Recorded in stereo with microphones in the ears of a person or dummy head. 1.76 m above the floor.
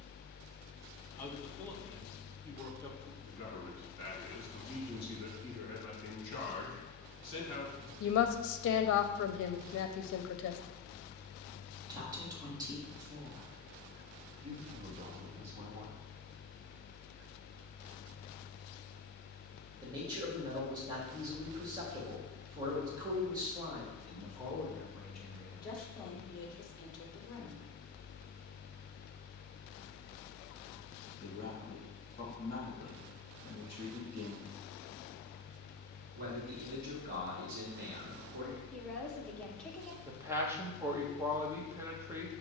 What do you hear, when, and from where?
1.2 s a man speaking: 15° left (ahead or behind), 1.0 m
3.2 s a man speaking: 30° left (ahead or behind), 2 m
8.0 s a woman speaking: 65° left (ahead or behind), 0.5 m
11.9 s a woman speaking: 20° right (ahead or behind), 1.3 m
14.4 s a man speaking: 35° right (ahead or behind), 0.8 m
19.8 s a man speaking: 20° right (ahead or behind), 1.0 m
24.1 s a man speaking: 5° left (ahead or behind), 1.8 m
25.6 s a woman speaking: 25° left (ahead or behind), 0.9 m
31.2 s a man speaking: 30° left (ahead or behind), 2 m
36.1 s a man speaking: 50° right (ahead or behind), 1.3 m
38.7 s a woman speaking: 10° left (ahead or behind), 1.1 m
40.1 s a man speaking: 10° right (ahead or behind), 0.6 m